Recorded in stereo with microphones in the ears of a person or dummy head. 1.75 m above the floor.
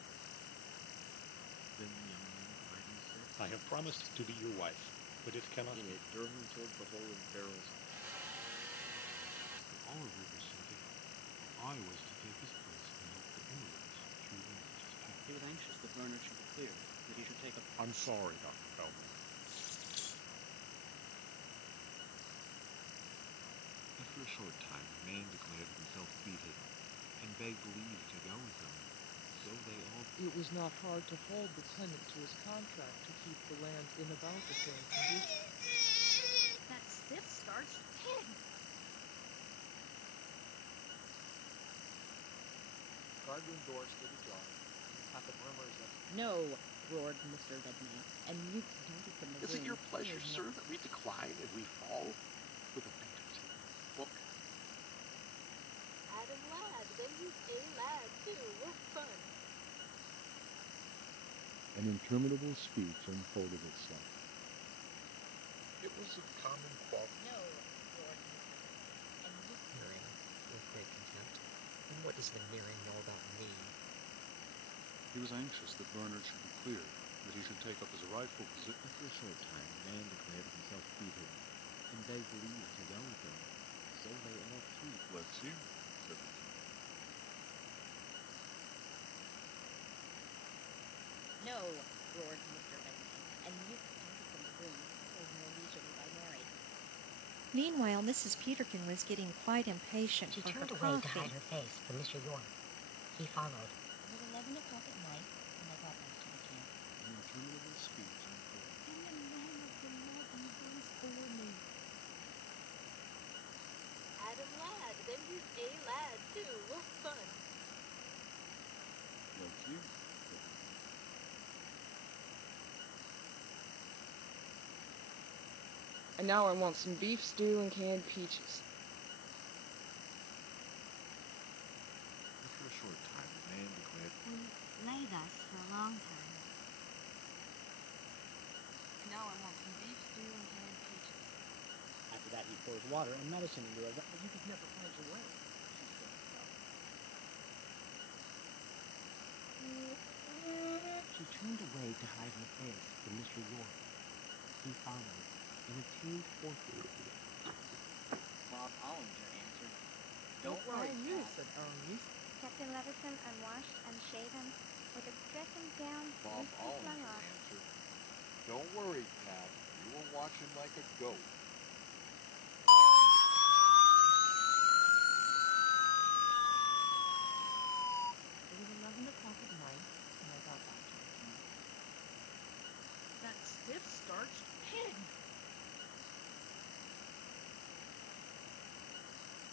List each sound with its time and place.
1.8 s a man speaking: 60° left (ahead or behind)
3.4 s a man speaking: 45° left (ahead or behind)
5.7 s a man speaking: centre (ahead or behind)
7.8 s a blender: 20° right (ahead or behind)
9.7 s a man speaking: centre (ahead or behind)
15.3 s a man speaking: 40° right (ahead or behind)
17.8 s a man speaking: 60° right (ahead or behind)
19.5 s keys jangling: 55° left (ahead or behind)
24.0 s a man speaking: 5° right (ahead or behind)
30.2 s a woman speaking: 60° left (ahead or behind)
34.2 s a baby crying: 45° left (ahead or behind)
36.7 s a woman speaking: 60° left (ahead or behind)
43.2 s a man speaking: 15° left (ahead or behind)
46.1 s a woman speaking: 30° right (ahead or behind)
49.4 s a man speaking: 5° left (ahead or behind)
56.1 s a woman speaking: 20° right (ahead or behind)
61.8 s a man speaking: 45° right (ahead or behind)
65.8 s a man speaking: 70° right (ahead or behind)
67.2 s a woman speaking: 50° left (ahead or behind)
69.7 s a man speaking: 85° right
75.1 s a man speaking: 30° right (ahead or behind)
78.8 s a man speaking: 20° left (ahead or behind)
85.1 s a man speaking: 5° left (ahead or behind)
91.4 s a woman speaking: centre (ahead or behind)
97.5 s a woman speaking: 40° right (ahead or behind)
100.3 s a woman speaking: 5° left (ahead or behind)
104.0 s a woman speaking: 30° left (ahead or behind)
107.0 s a man speaking: 50° left (ahead or behind)
108.9 s a woman speaking: 75° left (ahead or behind)
114.2 s a woman speaking: 5° right (ahead or behind)
119.3 s a man speaking: 55° left (ahead or behind)
126.2 s a woman speaking: 25° right (ahead or behind)
132.4 s a man speaking: 65° left (ahead or behind)
134.2 s a woman speaking: 75° left (ahead or behind)
139.0 s a woman speaking: 5° right (ahead or behind)
142.1 s a man speaking: 45° right (ahead or behind)
144.1 s a man speaking: 30° right (ahead or behind)
149.6 s a flute: 30° left (ahead or behind)
151.1 s a woman speaking: 10° left (ahead or behind)
156.7 s footsteps: 30° right (ahead or behind); by 158.3 s 40° right (ahead or behind)
158.5 s a man speaking: centre (ahead or behind)
160.4 s a woman speaking: 50° right (ahead or behind)
162.4 s a woman speaking: 5° right (ahead or behind)
166.2 s a man speaking: 15° left (ahead or behind)
172.7 s a siren: 60° left (ahead or behind); by 178.1 s 15° left (ahead or behind)
178.5 s a woman speaking: 40° left (ahead or behind)
183.2 s a woman speaking: 45° left (ahead or behind)